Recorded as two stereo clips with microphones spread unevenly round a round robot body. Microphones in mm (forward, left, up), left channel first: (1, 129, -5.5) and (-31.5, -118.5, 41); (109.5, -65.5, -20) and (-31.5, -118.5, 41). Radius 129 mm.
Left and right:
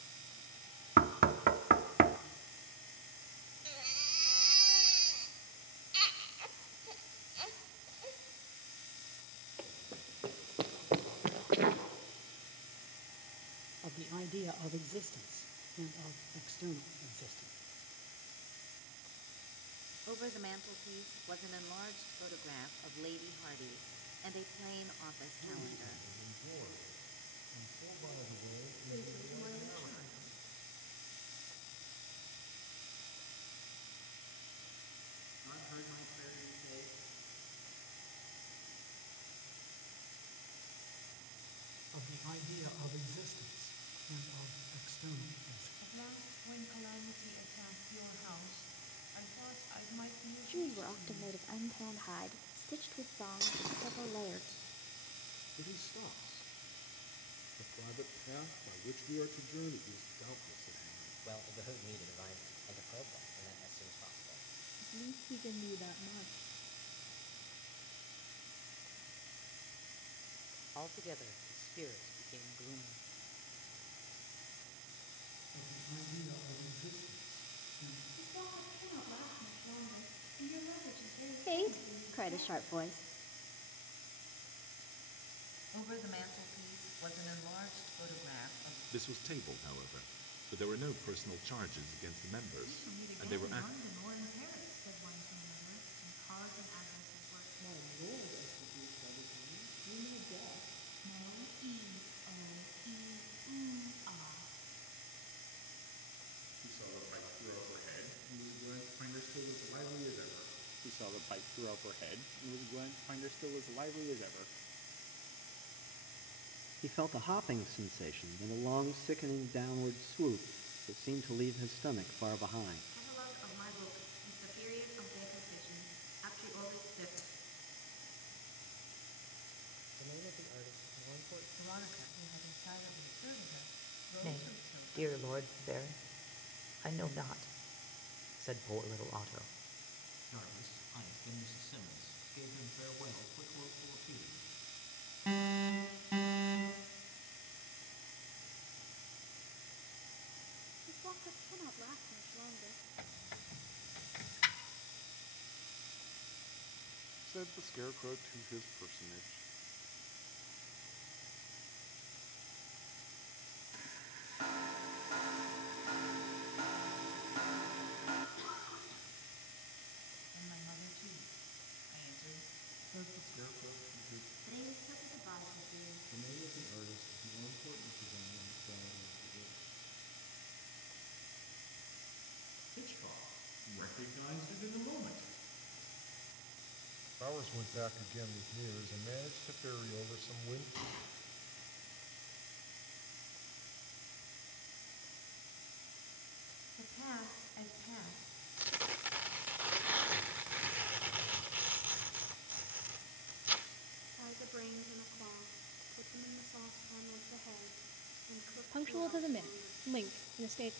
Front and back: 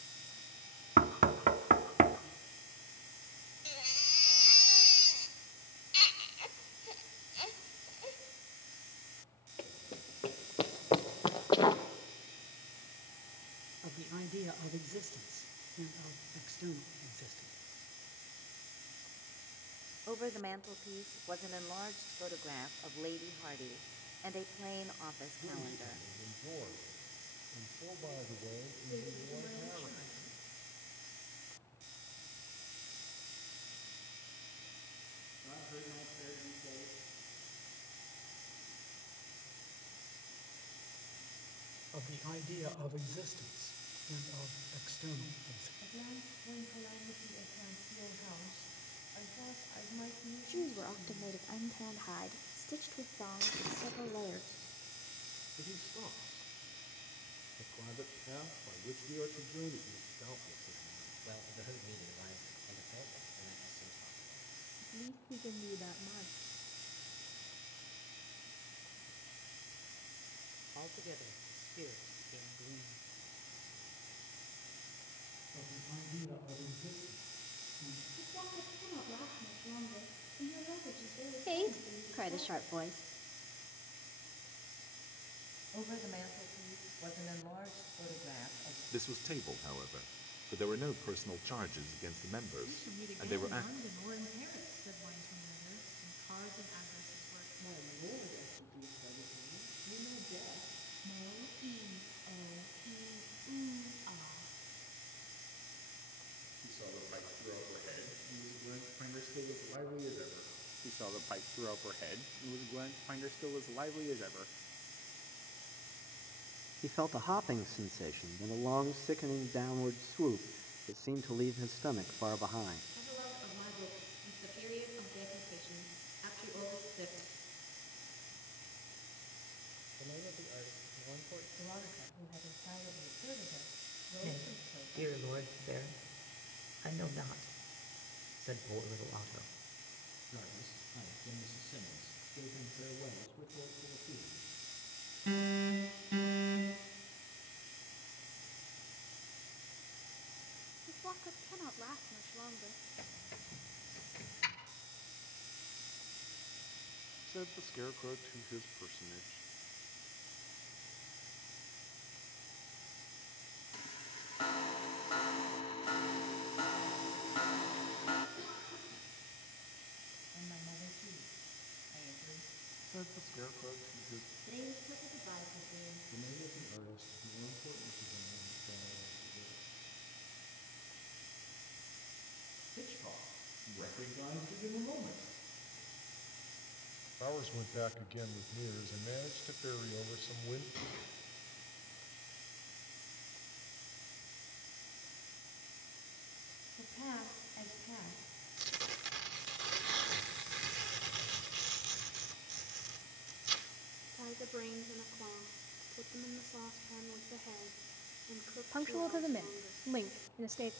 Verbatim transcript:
of the idea of existence and of external existence. Over the mantelpiece was an enlarged photograph of Lady Hardy and a plain office calendar. And four bars away is Lord Harry. I've heard my prayers in faith. Of the idea of existence and of external existence. At last, when calamity attacked your house, I thought I might use shoes were often made of untanned hide, stitched with thongs in several layers. But he stops. The private path by which we are to journey is doubtless at hand. Well, if it hurt me to divide Antipropa, then as soon as possible. At least we can do that much. Altogether, the spirits became gloomy. Of the idea of existence. This walk cannot last much longer, and your luggage is very Kate, cried a sharp voice. Over the mantelpiece was an enlarged photograph of... This was tabled, however, but there were no personal charges against the members, and they were... in London or in Paris, said one to another, and cards and addresses were... My lord executes every time. You're no guest. No, E, O, E, ooh, ah. He saw the pipe throw up her head and was glad to find her still as lively as ever. He saw the pipe throw up her head and was glad to find her still as lively as ever. He felt a hopping sensation, then a long, sickening downward swoop that seemed to leave his stomach far behind. Catalogue of my books with the period of their completion up to August fifth. The name of the artist is more important. Veronica, who had infallibly heard of her, rose Nay, from the sofa. Dear Lord Baron, I know not, said poor little Otto. Jarvis, Ike, and Missus Simmons gave him farewells before feeling. This walk-up cannot last much longer, said the Scarecrow to his personage. Said the Scarecrow to his... But I must say goodbye, Cyprian. The name of the artist is more important to them than his bad yesterday. Hitchcock recognized it in a moment. Bowers went back again with Mears and managed to ferry over some wind... The past as past. Tie the brains in a cloth, put them in the saucepan with the head, and cook punctual to the minute. Link, in a state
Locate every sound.
1.0 s knocking: 135° right, 0.6 m
3.6 s a baby crying: 25° right, 1.8 m
9.6 s running footsteps: 15° right, 2.5 m; by 11.8 s 45° right, 2.5 m
13.8 s a man speaking: 170° right, 0.9 m
20.1 s a woman speaking: 65° right, 0.9 m
25.4 s a man speaking: 110° right, 3 m
28.9 s a woman speaking: 60° left, 6.5 m
35.4 s a man speaking: 110° left, 4.5 m
41.9 s a man speaking: 90° right, 2.5 m
45.8 s a woman speaking: 80° left, 2.5 m
50.5 s a woman speaking: 15° left, 0.8 m
53.4 s breaking glass: 170° right, 7 m
55.6 s a man speaking: 100° left, 1.2 m
61.2 s a man speaking: 160° left, 2 m
64.8 s a woman speaking: 55° left, 0.8 m
70.8 s a man speaking: 155° left, 0.9 m
75.5 s a man speaking: 125° left, 8 m
78.2 s a woman speaking: 100° left, 7.5 m
81.5 s a woman speaking: 55° left, 1.0 m
85.7 s a woman speaking: 110° left, 3 m
88.9 s a man speaking: 65° right, 1.2 m
92.7 s a woman speaking: 125° right, 5.5 m
97.6 s a woman speaking: 165° right, 7.5 m
101.0 s a woman speaking: 145° right, 3.5 m
106.6 s a man speaking: 145° right, 8.5 m
110.8 s a man speaking: 50° right, 0.7 m
116.8 s a man speaking: 65° right, 0.8 m
122.9 s a woman speaking: 135° right, 6.5 m
127.2 s a dropped coin: 140° left, 5 m
130.0 s a man speaking: 135° right, 1.7 m
131.6 s a woman speaking: 105° left, 2.5 m
134.2 s a man speaking: 170° left, 1.4 m
140.3 s a man speaking: 80° left, 4.5 m
145.3 s an alarm: straight behind, 6 m
150.9 s a woman speaking: 40° right, 1.1 m
153.0 s a squeak: 75° left, 0.8 m
157.3 s a man speaking: 5° left, 0.8 m
163.7 s a chime: 30° right, 2.5 m
168.4 s a cough: 95° left, 6 m
170.3 s a woman speaking: 105° left, 3.5 m
172.8 s a man speaking: 45° right, 2.5 m
174.5 s a woman speaking: 140° right, 6 m
176.1 s a man speaking: 30° left, 4.5 m
182.8 s a man speaking: 140° left, 7 m
187.2 s a man speaking: 20° right, 1.9 m
190.8 s a gunshot: 50° left, 2.5 m
196.8 s a woman speaking: 40° left, 3.5 m
198.6 s tearing paper: 175° left, 0.6 m
204.1 s a woman speaking: 100° right, 1.8 m
208.7 s a woman speaking: 55° right, 0.7 m